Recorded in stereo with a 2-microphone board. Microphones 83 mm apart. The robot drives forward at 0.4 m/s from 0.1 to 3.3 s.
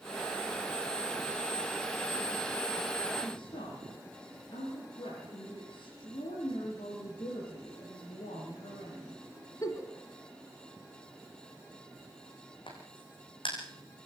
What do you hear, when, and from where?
3.2 s a woman speaking: 75° left (ahead or behind), 5.5 m
9.6 s a giggle: 40° left (ahead or behind), 2 m
12.7 s a crack: 85° left, 6 m